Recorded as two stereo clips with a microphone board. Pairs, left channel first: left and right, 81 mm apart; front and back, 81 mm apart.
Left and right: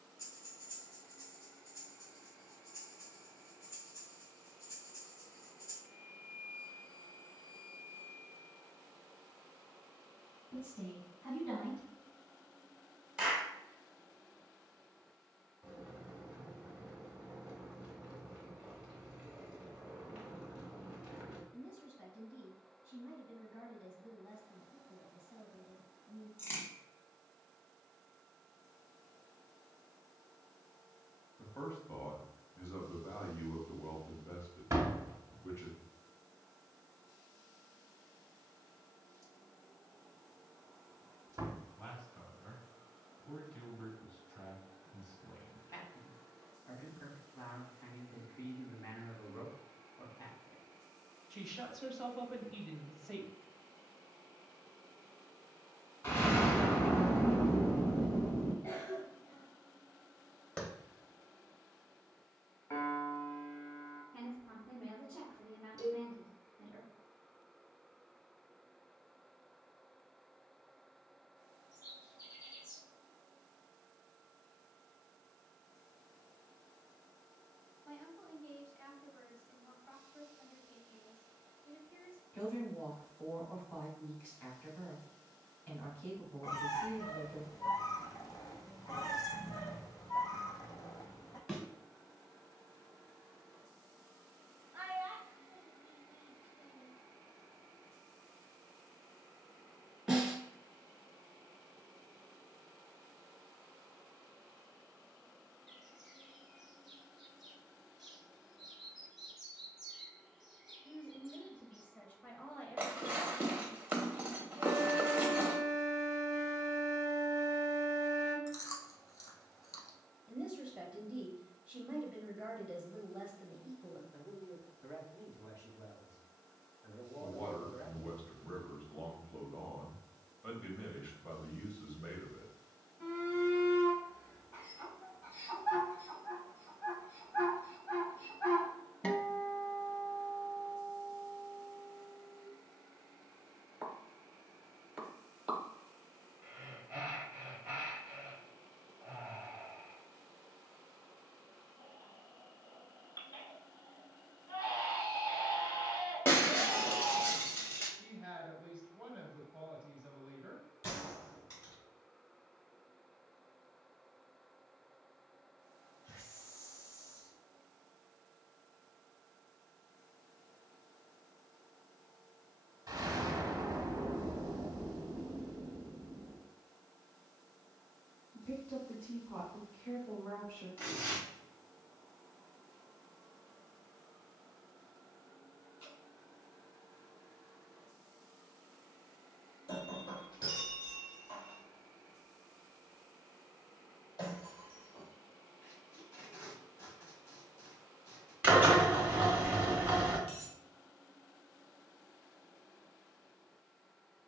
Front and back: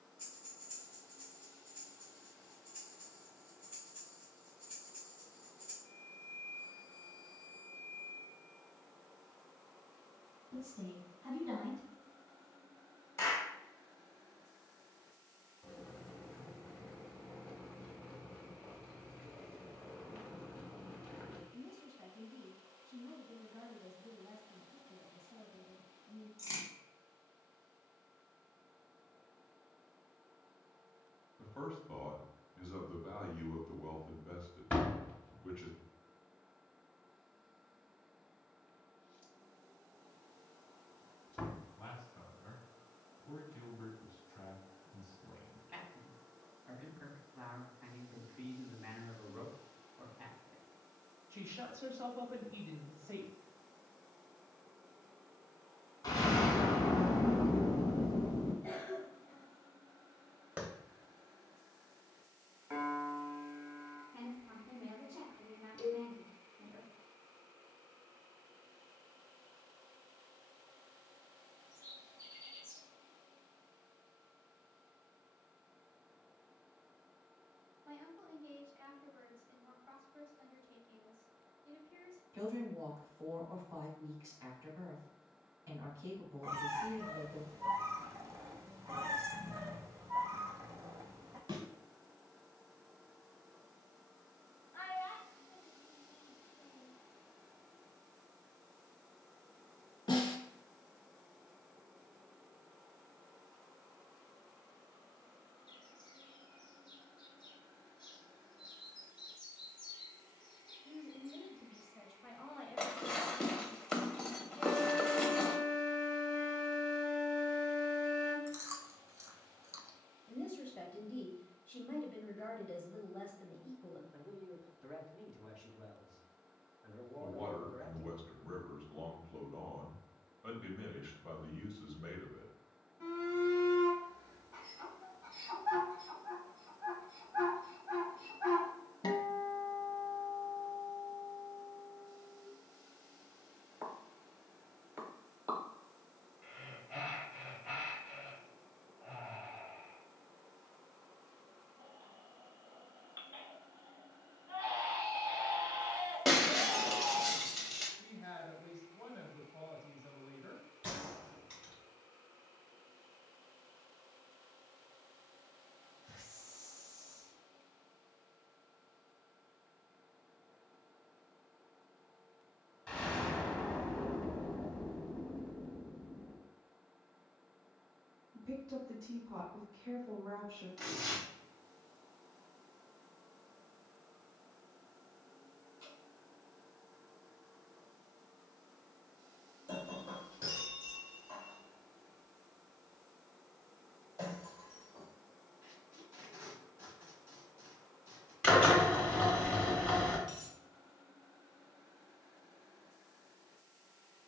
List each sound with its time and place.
0.2 s breathing: 115° left, 1.8 m
5.8 s a flute: 40° left, 0.7 m
10.5 s a woman speaking: 140° left, 2.0 m
13.2 s a clap: 20° right, 1.2 m
15.6 s boiling: 50° right, 1.3 m
21.5 s a woman speaking: 140° left, 2 m
26.4 s a crack: 35° left, 1.0 m
31.4 s a man speaking: 75° left, 1.0 m
34.7 s a door slam: 65° right, 1.0 m
41.6 s a man speaking: 30° left, 1.6 m
45.7 s a man speaking: 115° left, 1.4 m
51.3 s a woman speaking: straight behind, 1.0 m
56.0 s an explosion: 30° left, 0.9 m
58.6 s a cough: 55° left, 1.2 m
60.6 s a clap: 145° left, 1.0 m
62.7 s a piano: 125° left, 1.0 m
64.1 s a woman speaking: 155° left, 1.6 m
65.8 s a cowbell: 70° right, 1.6 m
71.7 s a bird: 130° left, 2.0 m
77.8 s a woman speaking: 145° left, 1.3 m
82.3 s a woman speaking: 150° left, 1.8 m
86.4 s a squeak: 130° left, 0.8 m
91.5 s a thud: 175° left, 1.2 m
94.7 s a child speaking: 40° right, 0.6 m
100.1 s a snare drum: 10° right, 1.2 m
105.7 s a bird: straight ahead, 1.2 m
110.8 s a woman speaking: 90° left, 0.9 m
112.8 s dishes clattering: 70° right, 0.7 m
114.6 s a flute: 70° right, 1.2 m
118.5 s chewing: 130° left, 0.7 m
120.3 s a woman speaking: 40° right, 1.0 m
124.1 s a man speaking: 105° left, 1.3 m
127.2 s a man speaking: 125° left, 1.0 m
133.0 s a shout: 135° left, 1.9 m
139.0 s a guitar: 15° left, 0.7 m
143.8 s a pop: 160° right, 0.8 m
146.4 s breathing: 95° right, 1.2 m
151.8 s a baby crying: 130° left, 1.0 m
156.2 s breaking glass: 95° left, 0.8 m
158.0 s a woman speaking: 25° right, 1.2 m
160.8 s a gunshot: 120° left, 1.9 m
166.0 s a hiss: 145° left, 1.5 m
172.9 s an explosion: 75° right, 0.8 m
178.3 s a woman speaking: 150° left, 1.8 m
180.8 s tearing paper: 95° left, 1.6 m
185.8 s dripping: 140° left, 2 m
189.7 s breaking glass: 125° left, 2 m
195.6 s tape being pulled: 135° left, 1.6 m
198.4 s a drill: 50° right, 1.1 m
200.3 s a dropped coin: 150° left, 2 m